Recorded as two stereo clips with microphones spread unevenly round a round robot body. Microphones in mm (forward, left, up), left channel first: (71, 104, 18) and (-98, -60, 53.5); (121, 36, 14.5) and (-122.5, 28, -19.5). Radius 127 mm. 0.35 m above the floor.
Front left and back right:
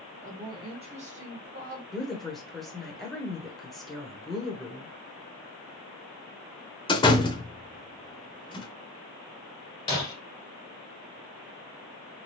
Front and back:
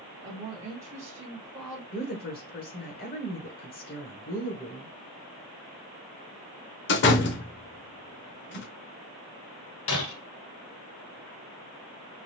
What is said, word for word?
A more interesting problem. You're the first person I ever knew that could stare a Boolooroo.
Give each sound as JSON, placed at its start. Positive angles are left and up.
{"t": 0.2, "sound": "a woman speaking", "azimuth_deg": 140, "distance_m": 1.1}
{"t": 1.9, "sound": "a woman speaking", "azimuth_deg": -30, "distance_m": 1.0}
{"t": 6.9, "sound": "a door slam", "azimuth_deg": 5, "distance_m": 0.6}
{"t": 9.9, "sound": "breaking glass", "azimuth_deg": -30, "distance_m": 1.7}